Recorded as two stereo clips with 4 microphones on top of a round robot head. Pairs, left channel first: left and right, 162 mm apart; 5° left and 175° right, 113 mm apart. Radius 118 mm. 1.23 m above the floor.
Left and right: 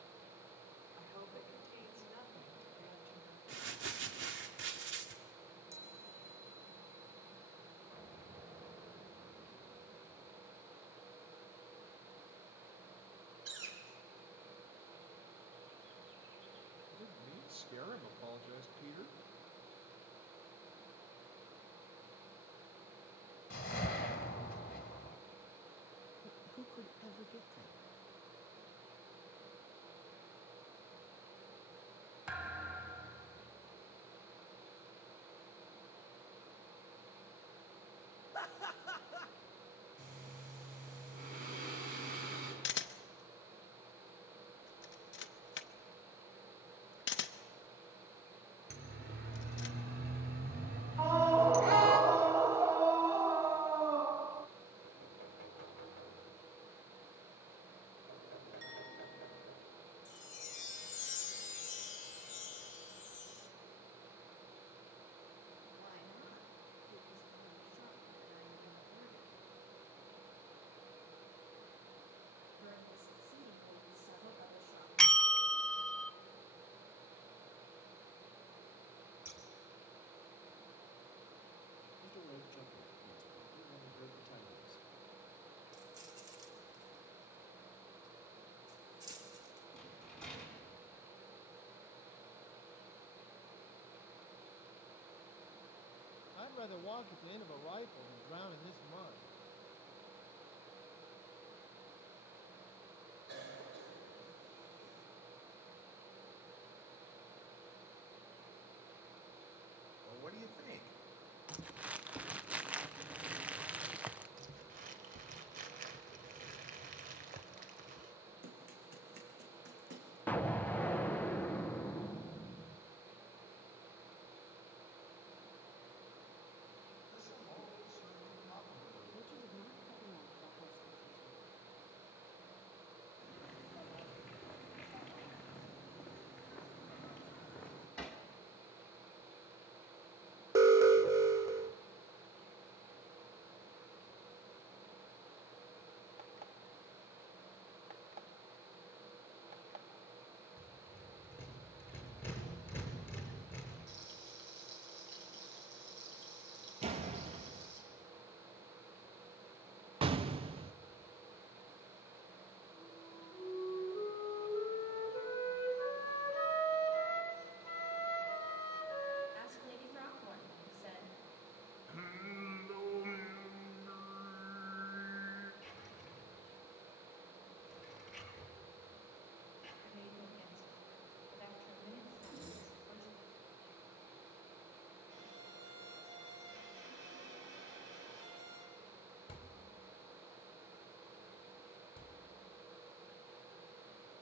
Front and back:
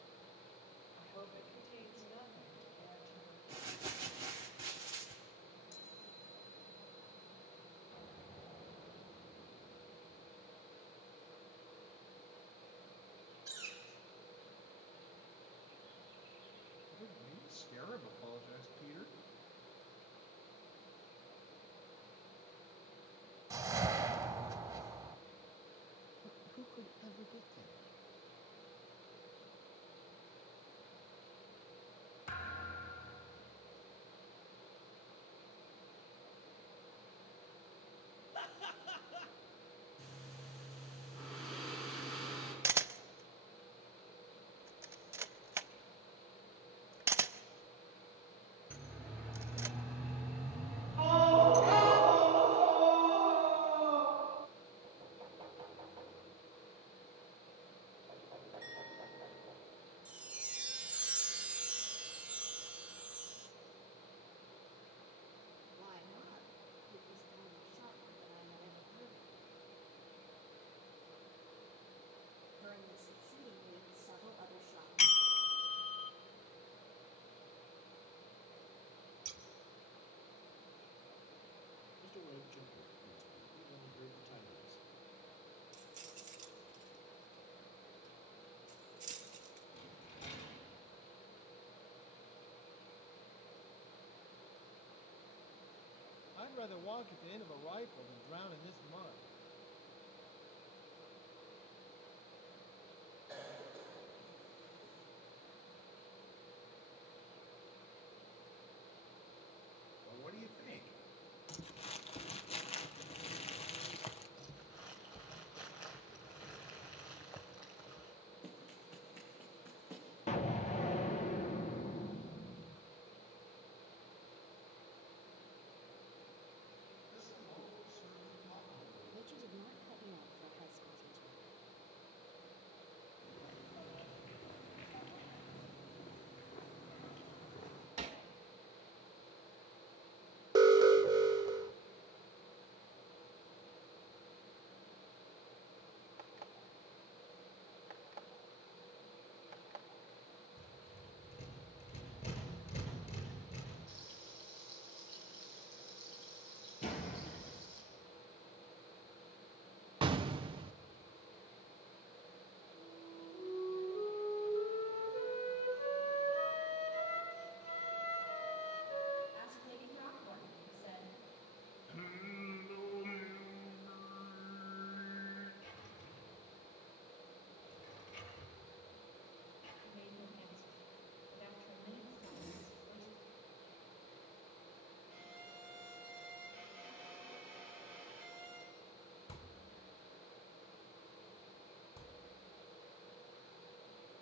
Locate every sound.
1.0 s a woman speaking: 20° right, 4 m; by 3.4 s 10° right, 5.5 m
3.5 s crumpling: 110° right, 1.5 m
5.4 s a chime: 15° right, 5 m
7.9 s an explosion: 10° right, 6.5 m
13.4 s a bird: 100° right, 4.5 m
16.9 s a man speaking: 35° right, 2 m
23.5 s a whoosh: 135° left, 1.5 m
26.2 s a man speaking: 25° left, 0.6 m
32.3 s a thud: 5° right, 2.5 m
38.3 s laughter: 15° left, 1.7 m
40.0 s breathing: 55° right, 7.5 m
42.6 s a camera shutter: 120° left, 0.7 m
48.7 s a siren: 75° right, 3 m; by 52.0 s 60° right, 6 m
51.0 s a scream: 165° right, 0.7 m
54.8 s knocking: 115° right, 5.5 m
58.6 s a clink: 95° right, 8.5 m
60.0 s a chime: 115° left, 0.9 m
65.8 s a woman speaking: 125° right, 2.5 m
72.6 s a woman speaking: 120° right, 2 m
75.0 s a bell: 5° left, 0.7 m
79.2 s scissors: 170° right, 2 m
82.0 s a man speaking: 25° left, 2.5 m
85.7 s keys jangling: 160° right, 1.6 m
89.7 s a rattle: 5° left, 9.5 m
96.3 s a man speaking: 35° left, 1.0 m
103.3 s a cough: 85° right, 5.5 m
110.0 s a man speaking: 20° right, 3 m
111.5 s crumpling: 10° right, 1.1 m
114.4 s crumpling: 65° right, 1.4 m
118.4 s running footsteps: 60° right, 4.5 m; by 120.2 s 90° right, 4.5 m
120.3 s an explosion: 10° left, 1.1 m
127.1 s a man speaking: 15° left, 8 m
129.1 s a woman speaking: 170° left, 1.5 m
133.2 s footsteps: straight ahead, 8 m; by 137.9 s 10° left, 5 m
138.0 s hammering: 175° left, 1.8 m
140.6 s an alarm: 150° right, 1.2 m
146.2 s an alarm clock: 145° right, 0.9 m
150.6 s a rattle: 10° left, 7.5 m
153.9 s frying: 80° right, 7.5 m
156.8 s a door slam: 35° right, 1.2 m
160.0 s an explosion: 140° right, 0.6 m
162.8 s a flute: 25° left, 5.5 m
169.3 s a woman speaking: straight ahead, 10 m
171.9 s singing: 15° right, 2.5 m
175.6 s a drawer: straight ahead, 7.5 m
179.8 s a woman speaking: 15° left, 6 m
182.1 s a zipper: 30° right, 4 m
185.1 s a violin: 80° right, 6.5 m
189.3 s a thud: 35° left, 2 m